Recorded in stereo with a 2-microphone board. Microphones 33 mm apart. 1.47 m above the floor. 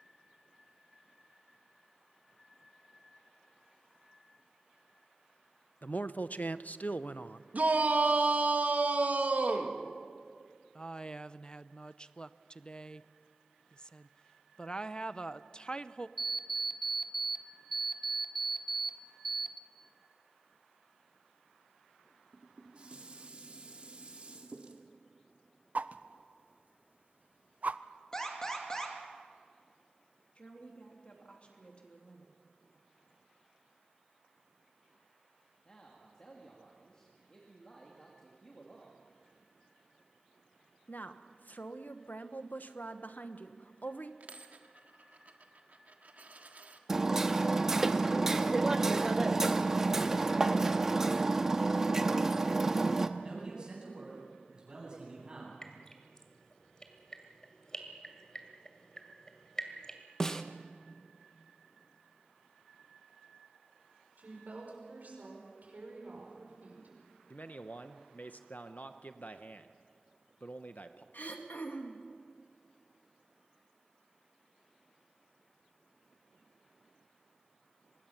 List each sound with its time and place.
5.8 s a man speaking: 60° left (ahead or behind), 0.6 m
7.5 s a shout: 60° right (ahead or behind), 2 m
10.8 s a woman speaking: 30° left (ahead or behind), 0.6 m
16.2 s an alarm clock: 5° right (ahead or behind), 0.9 m
22.3 s dishes clattering: 35° right (ahead or behind), 1.9 m
25.8 s a whoosh: 55° right (ahead or behind), 0.6 m
28.1 s an alarm: 25° left (ahead or behind), 2.5 m
30.4 s a woman speaking: 40° left (ahead or behind), 3 m
35.6 s a man speaking: 30° left (ahead or behind), 2.5 m
40.9 s a woman speaking: 60° left (ahead or behind), 1.1 m
44.2 s a dropped coin: 55° right (ahead or behind), 1.4 m
46.9 s hammering: 15° right (ahead or behind), 0.9 m
53.2 s a man speaking: 30° right (ahead or behind), 9.5 m
55.6 s dripping: 25° left (ahead or behind), 2 m
60.2 s a snare drum: 20° left (ahead or behind), 1.0 m
64.2 s a woman speaking: 60° right (ahead or behind), 6 m
67.3 s a man speaking: 60° left (ahead or behind), 0.7 m
71.1 s throat clearing: 75° left (ahead or behind), 1.7 m